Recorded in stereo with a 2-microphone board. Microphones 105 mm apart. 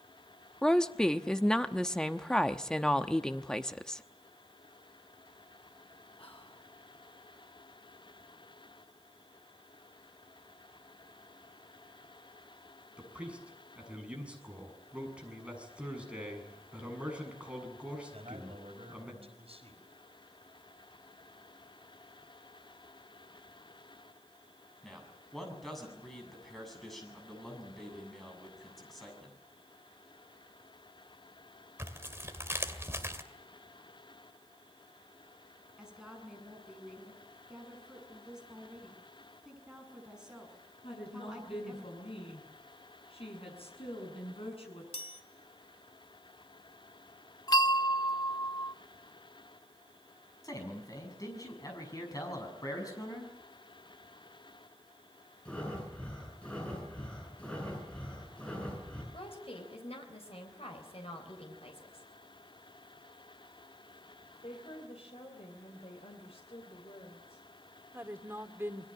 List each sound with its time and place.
0.6 s a woman speaking: 5° left (ahead or behind), 0.9 m
6.2 s whispering: 65° left (ahead or behind), 6.5 m
13.0 s a man speaking: 10° right (ahead or behind), 7 m
18.1 s a man speaking: 75° right (ahead or behind), 4.5 m
24.8 s a man speaking: centre (ahead or behind), 7.5 m
31.8 s tearing paper: 25° right (ahead or behind), 2 m
35.8 s a woman speaking: 5° right (ahead or behind), 7 m
40.8 s a woman speaking: 70° left (ahead or behind), 8 m
44.9 s a chime: 85° left, 2 m
47.5 s a bell: 40° left (ahead or behind), 0.7 m
50.4 s a man speaking: 35° left (ahead or behind), 6 m
55.5 s breathing: 10° left (ahead or behind), 8.5 m
59.1 s a woman speaking: 75° left (ahead or behind), 4 m
64.4 s a woman speaking: 75° left (ahead or behind), 3.5 m
67.9 s a woman speaking: 25° right (ahead or behind), 1.6 m